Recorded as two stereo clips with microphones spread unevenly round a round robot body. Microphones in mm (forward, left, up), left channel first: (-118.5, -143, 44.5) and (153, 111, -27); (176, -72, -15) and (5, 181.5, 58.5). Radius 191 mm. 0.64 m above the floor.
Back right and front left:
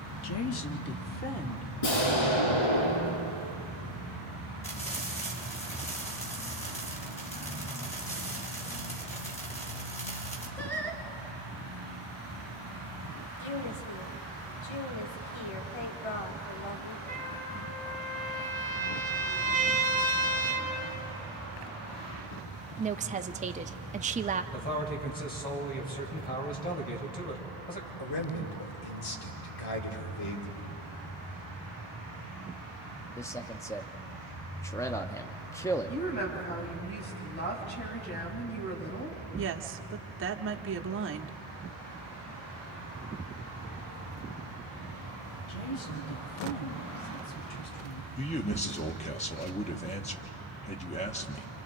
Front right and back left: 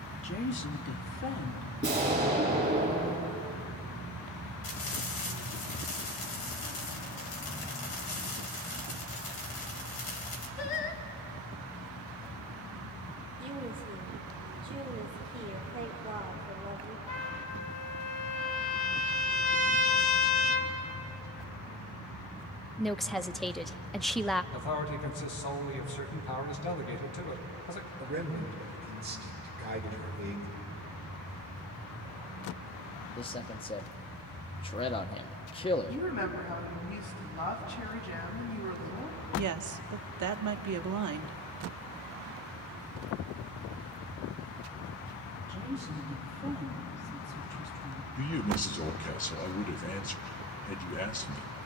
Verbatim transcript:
Jason defend. June is here. June is here. Thank God for love. Noakes hesitated, and she laughed. Authority consists solely of certain powers delegated to it. As a, a remnant of instinct guided her vaguely. The second said, tread on him. Kill him. You remember how you used to love cherry jam when you were little? Yes, but that might be a blind. Jason, were you Missus Oldcastle, I would have answered, had you asked me.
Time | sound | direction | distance
0.2 | a woman speaking | 95° right | 0.8 m
1.8 | an explosion | 160° right | 4.5 m
4.6 | frying | 60° right | 3.5 m
10.6 | singing | 55° right | 2.5 m
13.4 | a woman speaking | 155° right | 1.8 m
17.1 | a trumpet | 30° right | 3 m
22.8 | a woman speaking | 10° left | 0.7 m
24.5 | a man speaking | 70° right | 3 m
28.0 | a man speaking | 165° right | 2.5 m
33.2 | a man speaking | 40° right | 0.9 m
35.9 | a woman speaking | 70° right | 4.5 m
39.4 | a woman speaking | 95° left | 1.1 m
45.5 | a woman speaking | 135° right | 3.5 m
48.2 | a man speaking | 60° right | 1.3 m